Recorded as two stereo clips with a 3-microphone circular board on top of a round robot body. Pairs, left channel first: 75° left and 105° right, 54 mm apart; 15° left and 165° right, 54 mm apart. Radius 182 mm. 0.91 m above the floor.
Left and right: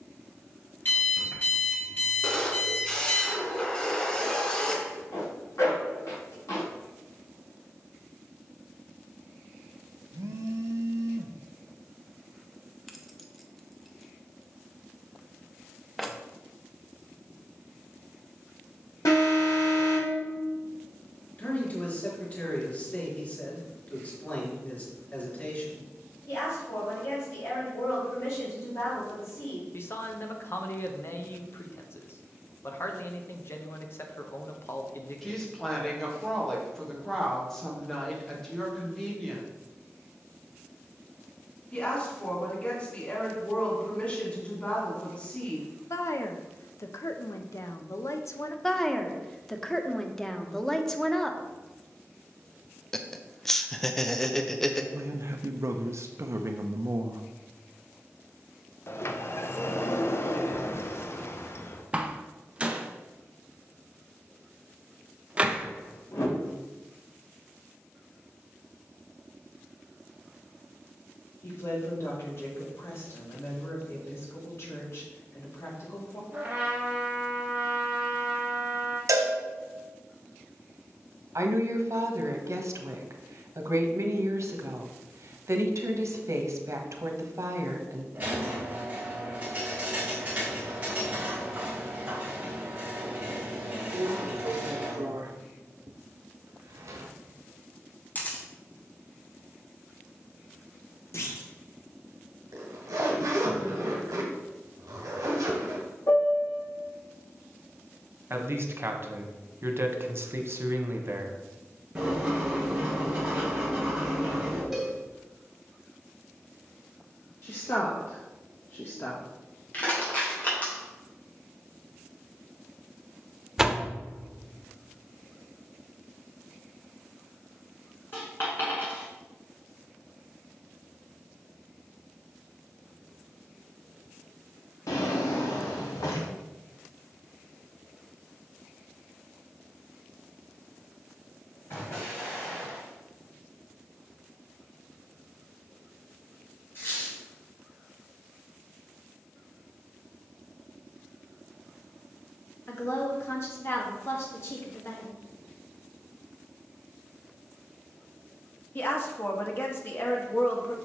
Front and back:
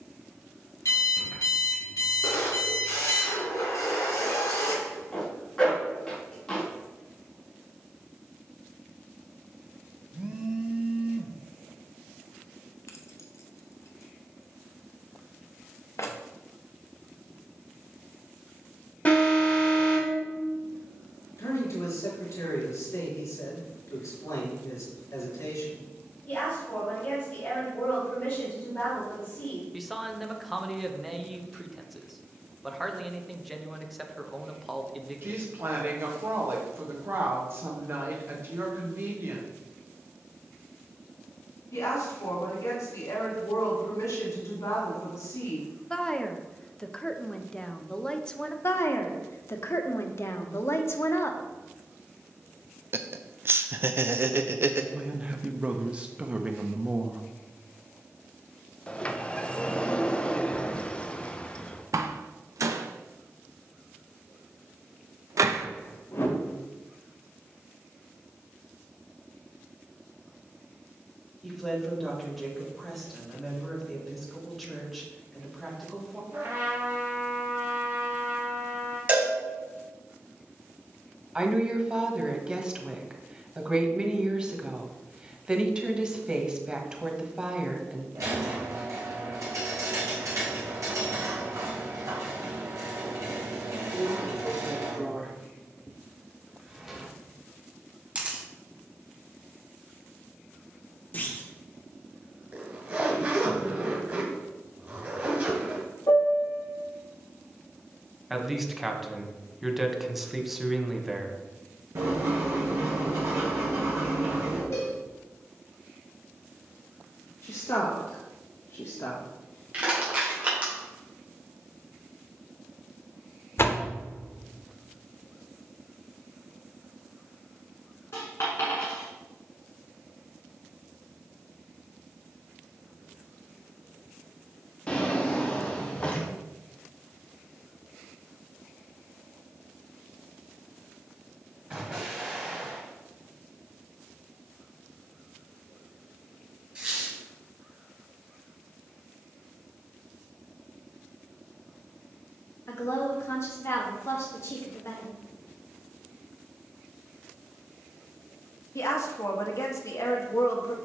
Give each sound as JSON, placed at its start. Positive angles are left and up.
{"t": 0.8, "sound": "an alarm clock", "azimuth_deg": 30, "distance_m": 1.8}
{"t": 2.2, "sound": "a camera shutter", "azimuth_deg": 10, "distance_m": 2.0}
{"t": 5.1, "sound": "a zipper", "azimuth_deg": 90, "distance_m": 4.0}
{"t": 10.1, "sound": "a phone buzzing", "azimuth_deg": -95, "distance_m": 0.8}
{"t": 12.9, "sound": "keys jangling", "azimuth_deg": -10, "distance_m": 0.7}
{"t": 19.1, "sound": "an alarm", "azimuth_deg": 80, "distance_m": 2.5}
{"t": 21.4, "sound": "a man speaking", "azimuth_deg": 20, "distance_m": 4.0}
{"t": 26.3, "sound": "a woman speaking", "azimuth_deg": 80, "distance_m": 3.5}
{"t": 29.7, "sound": "a man speaking", "azimuth_deg": 105, "distance_m": 1.2}
{"t": 35.2, "sound": "a woman speaking", "azimuth_deg": 160, "distance_m": 1.8}
{"t": 41.7, "sound": "a woman speaking", "azimuth_deg": 10, "distance_m": 2.5}
{"t": 45.9, "sound": "a woman speaking", "azimuth_deg": 90, "distance_m": 0.9}
{"t": 48.6, "sound": "a woman speaking", "azimuth_deg": 0, "distance_m": 1.1}
{"t": 52.9, "sound": "laughter", "azimuth_deg": 160, "distance_m": 0.6}
{"t": 54.9, "sound": "a man speaking", "azimuth_deg": -100, "distance_m": 0.7}
{"t": 58.9, "sound": "a sliding door", "azimuth_deg": 80, "distance_m": 0.9}
{"t": 61.9, "sound": "a door slam", "azimuth_deg": -170, "distance_m": 0.7}
{"t": 66.1, "sound": "a whoosh", "azimuth_deg": 55, "distance_m": 1.6}
{"t": 71.4, "sound": "a woman speaking", "azimuth_deg": 105, "distance_m": 3.0}
{"t": 76.3, "sound": "a trumpet", "azimuth_deg": -170, "distance_m": 3.5}
{"t": 79.1, "sound": "a cowbell", "azimuth_deg": -105, "distance_m": 1.6}
{"t": 81.3, "sound": "a woman speaking", "azimuth_deg": -95, "distance_m": 1.4}
{"t": 88.2, "sound": "a squeak", "azimuth_deg": -160, "distance_m": 2.5}
{"t": 93.9, "sound": "a drawer", "azimuth_deg": -85, "distance_m": 0.9}
{"t": 98.2, "sound": "a camera shutter", "azimuth_deg": 130, "distance_m": 1.8}
{"t": 101.1, "sound": "a clunk", "azimuth_deg": 65, "distance_m": 1.8}
{"t": 102.5, "sound": "a zipper", "azimuth_deg": -110, "distance_m": 1.6}
{"t": 106.1, "sound": "a piano", "azimuth_deg": 40, "distance_m": 2.0}
{"t": 108.3, "sound": "a man speaking", "azimuth_deg": -80, "distance_m": 1.4}
{"t": 112.0, "sound": "writing", "azimuth_deg": 180, "distance_m": 3.0}
{"t": 114.7, "sound": "a cowbell", "azimuth_deg": -15, "distance_m": 1.1}
{"t": 117.4, "sound": "a woman speaking", "azimuth_deg": 40, "distance_m": 1.5}
{"t": 119.7, "sound": "crushing", "azimuth_deg": 135, "distance_m": 3.0}
{"t": 123.6, "sound": "a door slam", "azimuth_deg": -20, "distance_m": 1.0}
{"t": 128.1, "sound": "a dropped coin", "azimuth_deg": 35, "distance_m": 1.0}
{"t": 134.9, "sound": "a drawer", "azimuth_deg": 80, "distance_m": 0.7}
{"t": 141.7, "sound": "an explosion", "azimuth_deg": 125, "distance_m": 0.9}
{"t": 146.8, "sound": "a squeak", "azimuth_deg": 125, "distance_m": 2.0}
{"t": 152.7, "sound": "a woman speaking", "azimuth_deg": 45, "distance_m": 2.0}
{"t": 158.8, "sound": "a woman speaking", "azimuth_deg": 30, "distance_m": 1.4}